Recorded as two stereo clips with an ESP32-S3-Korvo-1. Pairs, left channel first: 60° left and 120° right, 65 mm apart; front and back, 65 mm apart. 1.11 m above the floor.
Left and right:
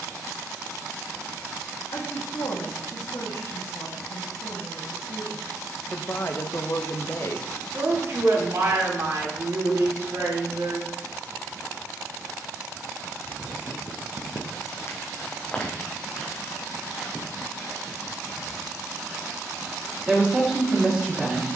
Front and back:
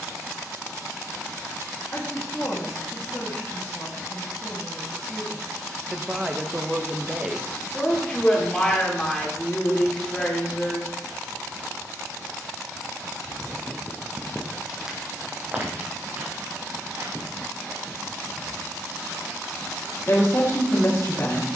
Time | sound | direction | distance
1.9 | a woman speaking | 65° left | 2 m
5.9 | a woman speaking | 105° left | 1.0 m
7.7 | a woman speaking | 80° right | 2.5 m
13.2 | footsteps | 50° left | 3 m
20.1 | a woman speaking | 45° right | 2.5 m